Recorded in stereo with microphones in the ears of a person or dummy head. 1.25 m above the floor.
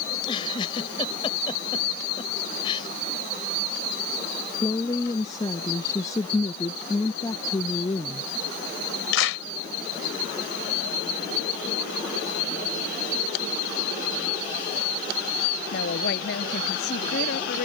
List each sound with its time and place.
0.1 s a giggle: 35° left (ahead or behind)
4.6 s a woman speaking: 15° left (ahead or behind)
9.1 s a clap: 85° left
15.7 s a woman speaking: 70° left (ahead or behind)